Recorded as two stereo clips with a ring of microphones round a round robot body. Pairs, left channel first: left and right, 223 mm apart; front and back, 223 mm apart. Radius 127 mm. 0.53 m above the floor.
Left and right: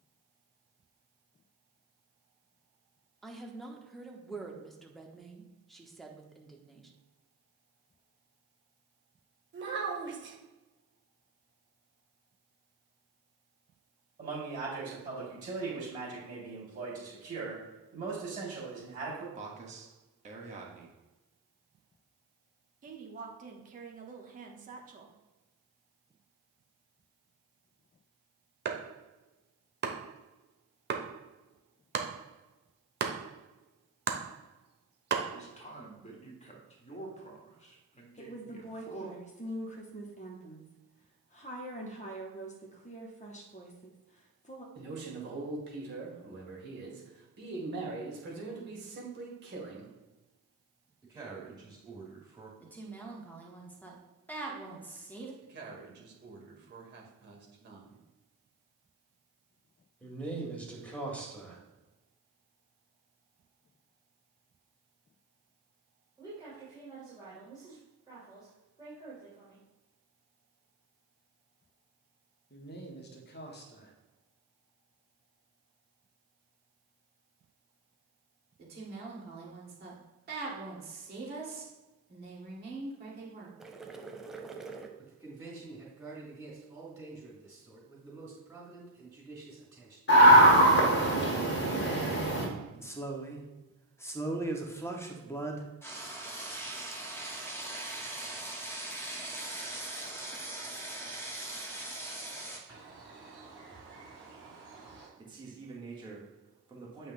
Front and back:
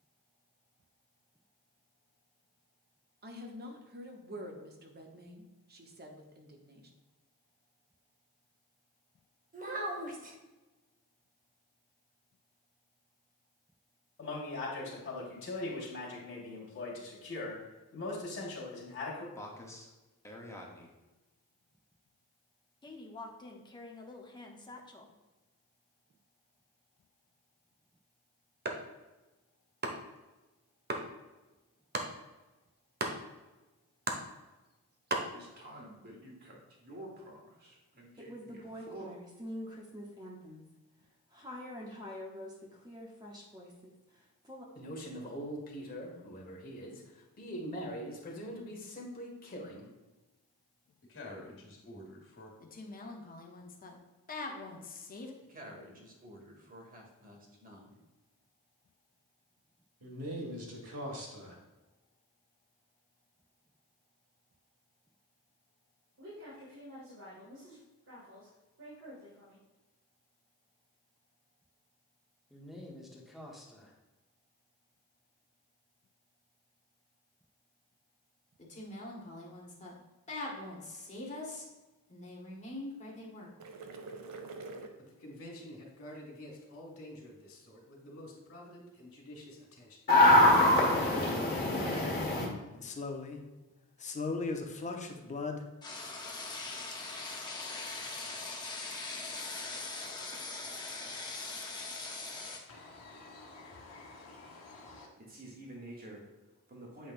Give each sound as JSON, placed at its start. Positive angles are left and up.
{"t": 3.2, "sound": "a woman speaking", "azimuth_deg": 180, "distance_m": 1.1}
{"t": 9.5, "sound": "a child speaking", "azimuth_deg": -125, "distance_m": 1.7}
{"t": 14.2, "sound": "a man speaking", "azimuth_deg": -30, "distance_m": 3.0}
{"t": 19.4, "sound": "a man speaking", "azimuth_deg": -65, "distance_m": 1.3}
{"t": 22.8, "sound": "a woman speaking", "azimuth_deg": -60, "distance_m": 1.1}
{"t": 28.6, "sound": "chopping", "azimuth_deg": -135, "distance_m": 1.0}
{"t": 35.3, "sound": "a man speaking", "azimuth_deg": 145, "distance_m": 1.7}
{"t": 38.2, "sound": "a woman speaking", "azimuth_deg": 120, "distance_m": 0.9}
{"t": 44.8, "sound": "a man speaking", "azimuth_deg": -45, "distance_m": 1.9}
{"t": 51.0, "sound": "a woman speaking", "azimuth_deg": -20, "distance_m": 2.5}
{"t": 52.6, "sound": "a woman speaking", "azimuth_deg": 10, "distance_m": 1.1}
{"t": 55.4, "sound": "a woman speaking", "azimuth_deg": -130, "distance_m": 1.8}
{"t": 60.0, "sound": "a man speaking", "azimuth_deg": 175, "distance_m": 2.0}
{"t": 66.2, "sound": "a woman speaking", "azimuth_deg": -160, "distance_m": 3.0}
{"t": 72.5, "sound": "a man speaking", "azimuth_deg": 90, "distance_m": 1.2}
{"t": 78.6, "sound": "a woman speaking", "azimuth_deg": -50, "distance_m": 2.0}
{"t": 83.6, "sound": "boiling", "azimuth_deg": 180, "distance_m": 0.6}
{"t": 85.0, "sound": "a man speaking", "azimuth_deg": -15, "distance_m": 2.5}
{"t": 90.1, "sound": "a scream", "azimuth_deg": 55, "distance_m": 1.6}
{"t": 92.7, "sound": "a man speaking", "azimuth_deg": 20, "distance_m": 0.8}
{"t": 95.8, "sound": "frying", "azimuth_deg": 30, "distance_m": 1.1}
{"t": 102.7, "sound": "a bird", "azimuth_deg": -15, "distance_m": 1.7}
{"t": 105.2, "sound": "a man speaking", "azimuth_deg": -155, "distance_m": 1.4}